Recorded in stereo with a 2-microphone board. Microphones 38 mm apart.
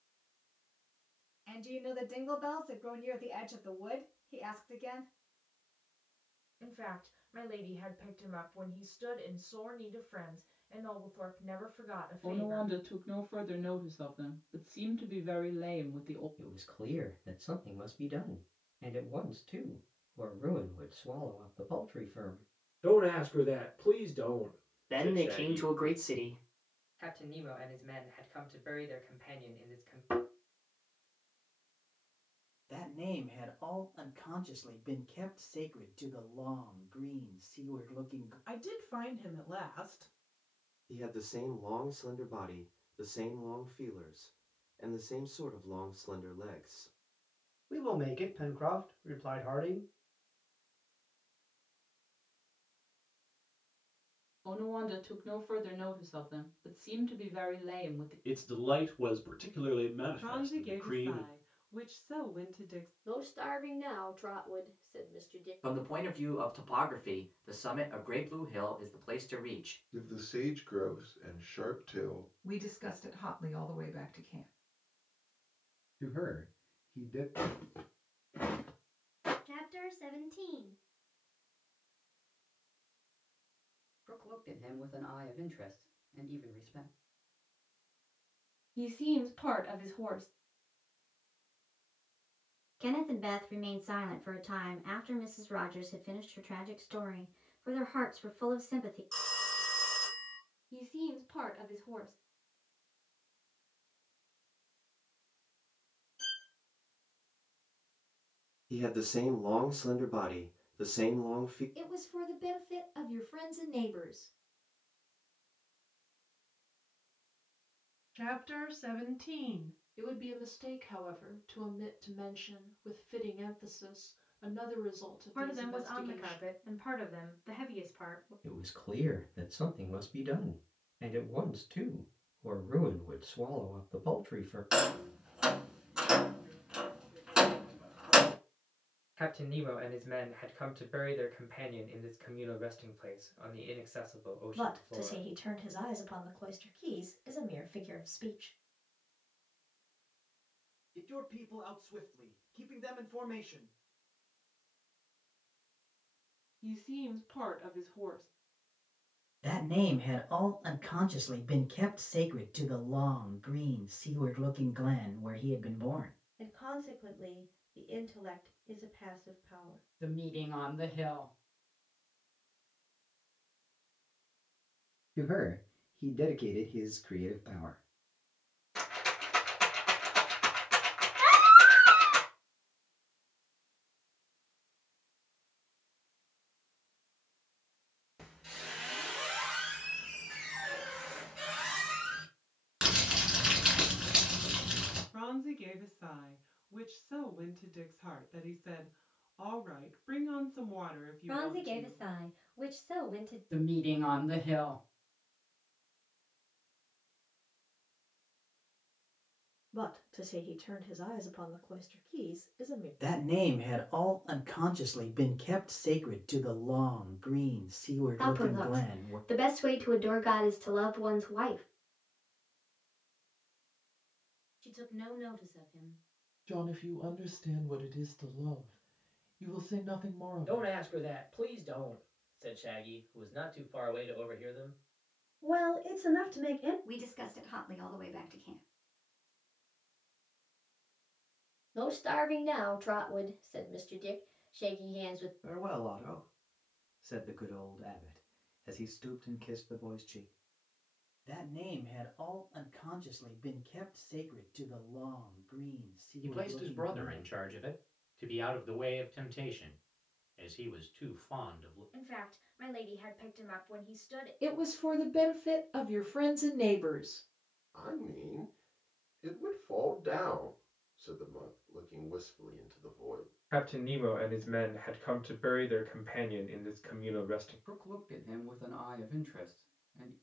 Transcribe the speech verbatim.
And do you know the dingle bells that grow near the edge of the wood? He asked again. In fact, my lady had picked him up when he stood in sore need of friends, and Oglethorpe never forgot a favour. Onawandah took no further notice of them, but seemed to be very lame with the old... It was clear that something must be done, and at once too, or ruin would swallow up the poultry firm. Don't ask her that, please don't. Then they came to a great city. Captain Nemo and his men had come to bury their companion in this... Com That name had all unconsciously been kept sacred to the long, green, seaward-looking... I did find him at last. He had the same long, slender body, the same long feelers, and the same sort of long, slender legs. We will make it, Pencroft, replied Harding. Onawandah took no further notice of them, but seemed to be very lame with the... Its delight was particularly manifest in the cream... Sigh, which so went to Dick's... No starving now, Trotwood, said Mister Dick. From the point of view of topography, the summit of Great Blue Hill is the place to reach. If the sage-grouse and sharp-tailed... We discussed it hotly all the way back to camp. To her, he did... Chapter seventeen. Brooke looked at him with an eye of interest, and even respect. He seems part of his horse. Kenneth and Beth remained silent for a time after Missus Rogers had finished her tragic story, for their hearts were full of sympathy. He seems part of his horse. He had the same long, slender body, the same long feet. It was for the benefit of your friends and neighbors. Chapter seventeen. It would be a mistake, however, to omit to mention, with fitting emphasis, another result of these investigations. Part of them was on the carpet, and part of them, the heaviest part... It was clear that something must be done, and at once, too, or ruin would swallow up the poultry firm. Captain Nemo and his men had come to bury their companion in this communal resting place on the inaccessible ocean but floor. But to say he turned his eyes upon the cloister keys is a mere figure of speech. Get your people out swiftly, keeping them in formation. He seems part of his horse. That name had all unconsciously been kept sacred to the long, green, seaward-looking glen where he had been born. And consequently, the intellect is a passive power. The meeting on the hill. To her, he dedicated his creative power. Phronsie gave a sigh, which so went to Dick's heart that he said, "All right, bring on some water if you Phronsie want to." Phronsie gave a sigh, which so went to the meeting on the hill. But to say he turned his eyes upon the cloister keys is a mere... That name had all unconsciously been kept sacred to the long, green, seaward-looking glen. Where... The best way to adore God is to love one's wife. She took no notice of him. John, if you understand what it is to love, you will say nothing more of it. Don't ask her that, please don't, said Shaggy, who was not too far away to overhear them. Well, it's enough to make it. We discussed it hotly all the way back to camp. No starving now, Trotwood, said Mister Dick, shaking hands with... Farewell, Otto, said the good old abbot, as he stooped and kissed the boy's cheek. That name had all unconsciously been kept sacred to the long, green, seaward-looking... He placed his brother in charge of it, to be out of the way of temptation, as he was too fond of... In fact, my lady had picked him up when he stood... It was for the benefit of your friends and neighbors. I mean, it would fall down, said the monk, looking wistfully into the void. Captain Nemo and his men had come to bury their companion in this communal resting... Brooke looked at him with an eye of interest, and...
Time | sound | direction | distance
1.5 | a woman speaking | 10° right (ahead or behind) | 1.3 m
6.6 | a woman speaking | 35° right (ahead or behind) | 2 m
12.2 | a woman speaking | 40° right (ahead or behind) | 1.8 m
16.4 | a man speaking | 20° right (ahead or behind) | 1.7 m
22.8 | a man speaking | 25° left (ahead or behind) | 1.3 m
24.9 | a man speaking | centre (ahead or behind) | 1.7 m
27.0 | a man speaking | 5° left (ahead or behind) | 1.8 m
30.1 | a thud | 50° right (ahead or behind) | 1.6 m
32.7 | a man speaking | 5° right (ahead or behind) | 1.4 m
38.5 | a woman speaking | 20° left (ahead or behind) | 1.7 m
40.9 | a man speaking | 10° right (ahead or behind) | 1.9 m
47.7 | a man speaking | 20° left (ahead or behind) | 1.4 m
54.5 | a woman speaking | 25° right (ahead or behind) | 1.3 m
58.2 | a man speaking | 30° left (ahead or behind) | 1.3 m
60.2 | a woman speaking | 15° right (ahead or behind) | 1.5 m
63.0 | a woman speaking | 30° right (ahead or behind) | 1.9 m
65.6 | a man speaking | 10° left (ahead or behind) | 1.4 m
69.9 | a man speaking | 10° left (ahead or behind) | 1.3 m
72.4 | a woman speaking | 25° left (ahead or behind) | 1.8 m
76.0 | a man speaking | 35° left (ahead or behind) | 1.2 m
77.3 | footsteps | 85° left | 0.9 m
79.5 | a woman speaking | 5° right (ahead or behind) | 1.9 m
84.1 | a man speaking | 5° right (ahead or behind) | 1.9 m
88.8 | a woman speaking | 25° left (ahead or behind) | 1.2 m
92.8 | a woman speaking | 25° right (ahead or behind) | 1.2 m
99.1 | a phone ringing | 15° left (ahead or behind) | 0.6 m
100.7 | a woman speaking | 15° right (ahead or behind) | 1.6 m
106.2 | a violin | 5° left (ahead or behind) | 0.8 m
108.7 | a man speaking | 20° left (ahead or behind) | 1.1 m
111.8 | a woman speaking | centre (ahead or behind) | 1.2 m
118.2 | a woman speaking | 35° right (ahead or behind) | 2.5 m
120.0 | a woman speaking | 10° left (ahead or behind) | 1.6 m
125.3 | a woman speaking | 5° left (ahead or behind) | 1.3 m
128.4 | a man speaking | 25° right (ahead or behind) | 1.7 m
134.7 | a rattle | 20° right (ahead or behind) | 0.5 m
139.2 | a man speaking | 20° right (ahead or behind) | 1.2 m
144.6 | a woman speaking | 25° right (ahead or behind) | 1.5 m
150.9 | a man speaking | 15° right (ahead or behind) | 1.7 m
156.6 | a woman speaking | 10° left (ahead or behind) | 1.2 m
159.4 | a man speaking | 35° right (ahead or behind) | 1.3 m
166.4 | a woman speaking | 30° right (ahead or behind) | 1.9 m
170.0 | a woman speaking | 25° left (ahead or behind) | 1.8 m
175.2 | a man speaking | 30° left (ahead or behind) | 1.6 m
178.8 | a rattle | 10° left (ahead or behind) | 1.1 m
181.2 | a baby crying | 55° right (ahead or behind) | 0.6 m
188.2 | a squeak | centre (ahead or behind) | 1.7 m
192.8 | crumpling | 20° right (ahead or behind) | 1.6 m
195.1 | a woman speaking | 15° right (ahead or behind) | 1.7 m
201.3 | a woman speaking | 20° right (ahead or behind) | 1.9 m
203.5 | a woman speaking | 5° right (ahead or behind) | 2 m
209.7 | a woman speaking | centre (ahead or behind) | 1.1 m
213.0 | a man speaking | centre (ahead or behind) | 1.2 m
218.2 | a woman speaking | 15° left (ahead or behind) | 1.7 m
224.6 | a woman speaking | 10° right (ahead or behind) | 1.9 m
226.5 | a woman speaking | 35° right (ahead or behind) | 1.4 m
230.5 | a man speaking | 20° right (ahead or behind) | 1.8 m
235.4 | a woman speaking | 40° right (ahead or behind) | 1.3 m
236.8 | a woman speaking | 25° left (ahead or behind) | 1.7 m
241.8 | a woman speaking | 5° left (ahead or behind) | 1.9 m
245.4 | a man speaking | 15° left (ahead or behind) | 1.1 m
251.3 | a man speaking | 30° left (ahead or behind) | 1.4 m
256.2 | a man speaking | 15° left (ahead or behind) | 1.2 m
261.9 | a woman speaking | 10° left (ahead or behind) | 1.7 m
264.4 | a woman speaking | 15° right (ahead or behind) | 1.0 m
267.7 | a man speaking | 30° right (ahead or behind) | 1.8 m
273.5 | a man speaking | 30° left (ahead or behind) | 1.5 m
277.6 | a man speaking | 35° right (ahead or behind) | 1.8 m